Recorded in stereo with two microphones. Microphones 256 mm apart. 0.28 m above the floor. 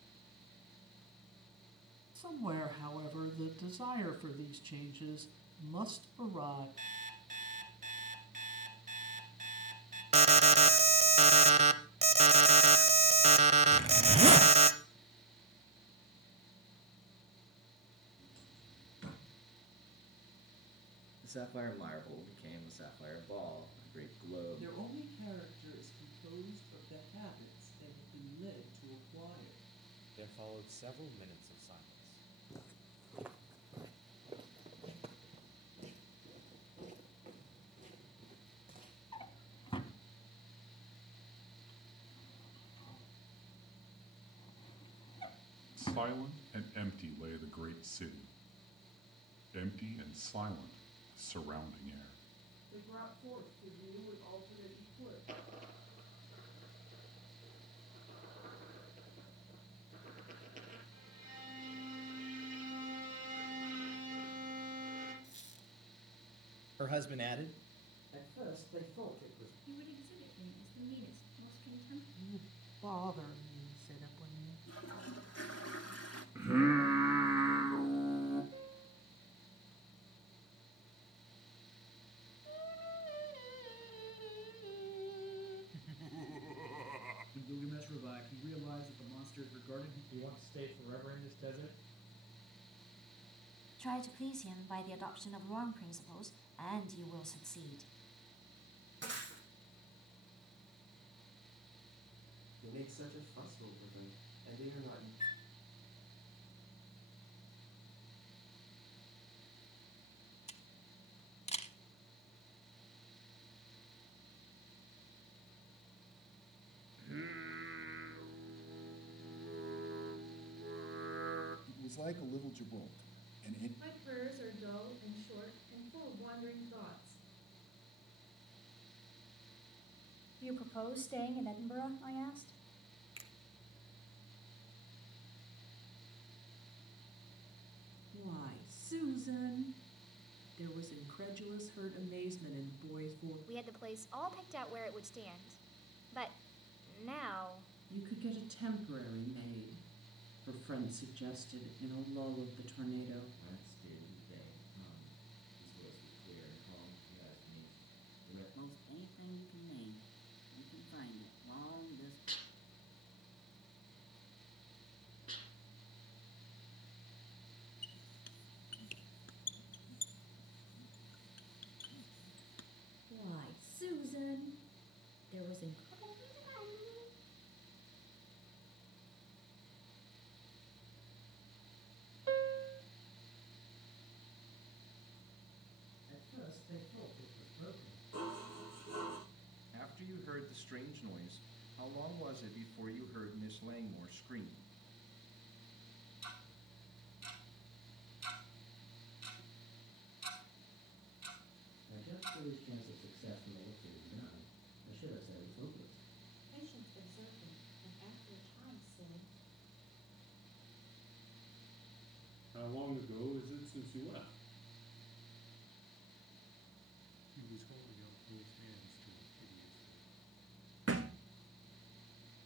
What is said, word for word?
Somewhere, however, the desire for these changes must arrive. The sapphire marble became a sapphire ball, a great globe. Their only character is composed of the habits they have been led to acquire. There followed several minutes of silence. Silent and empty lay the great city. Empty and silent, surrounding air. They brought forth to view with alternate eclipse. Her husband added, at first they thought it was... You would exhibit him as the meanest, most contempt. You bother me, said Eponine. When Gilgamesh revived, he realized that the monsters regarded him. Do you want to stay forever in this desert? Try to please him by the adoption of wrong principles, and you will succeed. You make such a fuss over them, and they are not... It was like a little Gibraltar, and it... My prayers are dull and short and full of wandering thoughts. Do you propose staying in Edinburgh, I asked? Why, Susan? There was incredulous, hurt amazement in the boy's voice. We had the place all picked out where it would stand. But now... You could get a temporary maid, her friend suggested in a lull of the tornado. That's the day. Um, this was clear at home. You guys need most anything you can name. You can find it. Long distance. Why, Susan, there was incredible. After you heard the strange noise, how long was it before you heard Miss Langmore scream? My just greatest chance of success in the look is none. I should have said it was hopeless. Patience observing, and after a time said, how long ago is it since you left? He was holding up both hands to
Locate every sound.
2.1 s a man speaking: 20° right (ahead or behind), 2 m
6.8 s an alarm clock: 30° right (ahead or behind), 1.5 m
10.1 s an alarm: 25° right (ahead or behind), 0.7 m
13.7 s a zipper: 25° right (ahead or behind), 1.9 m
18.2 s a sliding door: 55° right (ahead or behind), 6.5 m
21.2 s a man speaking: 45° right (ahead or behind), 3.5 m
24.6 s a woman speaking: 80° right, 4.5 m
30.2 s a man speaking: 25° right (ahead or behind), 1.2 m
32.5 s footsteps: 15° left (ahead or behind), 0.8 m; by 39.0 s 35° right (ahead or behind), 4.5 m
39.1 s a drawer: 20° left (ahead or behind), 0.9 m
45.8 s a man speaking: 30° right (ahead or behind), 1.5 m
52.7 s a woman speaking: 60° right (ahead or behind), 7 m
55.3 s a dropped coin: 30° right (ahead or behind), 3 m
60.9 s a violin: 65° right (ahead or behind), 4 m
65.2 s a squeak: 30° left (ahead or behind), 1.4 m
66.8 s a man speaking: 35° right (ahead or behind), 1.2 m
68.1 s a man speaking: 70° right (ahead or behind), 7.5 m
69.7 s a woman speaking: 40° right (ahead or behind), 3 m
72.2 s a woman speaking: 5° right (ahead or behind), 1.9 m
74.7 s a toilet flushing: 70° left (ahead or behind), 1.0 m
76.3 s singing: 10° right (ahead or behind), 2.5 m
78.5 s a piano: 20° right (ahead or behind), 1.7 m
82.5 s singing: 35° left (ahead or behind), 1.8 m
85.7 s laughter: 5° right (ahead or behind), 1.8 m
87.3 s a man speaking: 5° right (ahead or behind), 4.5 m
90.1 s a man speaking: 50° right (ahead or behind), 9 m
93.8 s a woman speaking: centre (ahead or behind), 1.7 m
99.0 s breaking glass: 45° right (ahead or behind), 7.5 m
102.6 s a man speaking: 75° right (ahead or behind), 9 m
105.2 s a flute: 30° left (ahead or behind), 0.5 m
110.5 s a camera shutter: 25° left (ahead or behind), 1.0 m
117.0 s singing: 55° right (ahead or behind), 1.3 m
121.7 s a man speaking: 30° left (ahead or behind), 1.6 m
123.8 s a woman speaking: 60° right (ahead or behind), 4.5 m
130.4 s a woman speaking: 10° left (ahead or behind), 1.4 m
133.2 s a finger snap: 20° right (ahead or behind), 1.1 m
138.1 s a woman speaking: 45° right (ahead or behind), 2.5 m
143.5 s a woman speaking: centre (ahead or behind), 0.9 m
147.9 s a woman speaking: 60° right (ahead or behind), 3 m
153.4 s a man speaking: 55° right (ahead or behind), 7 m
158.5 s a man speaking: 50° left (ahead or behind), 1.5 m
162.3 s dishes clattering: 30° right (ahead or behind), 2.5 m
167.8 s a squeak: 70° left (ahead or behind), 0.6 m
173.1 s a woman speaking: 35° right (ahead or behind), 3.5 m
175.9 s singing: 20° right (ahead or behind), 1.5 m
182.3 s a piano: 60° right (ahead or behind), 0.7 m
186.1 s a man speaking: 60° right (ahead or behind), 7.5 m
188.1 s dishes clattering: 85° right, 9.5 m
189.7 s a man speaking: 50° right (ahead or behind), 2 m
196.2 s ticking: 80° right, 2.5 m
201.9 s a man speaking: 75° right (ahead or behind), 6 m
206.5 s a woman speaking: 25° right (ahead or behind), 8 m
212.5 s a man speaking: 20° right (ahead or behind), 5 m
217.3 s a man speaking: 55° right (ahead or behind), 2 m
220.9 s a thud: 60° right (ahead or behind), 1.7 m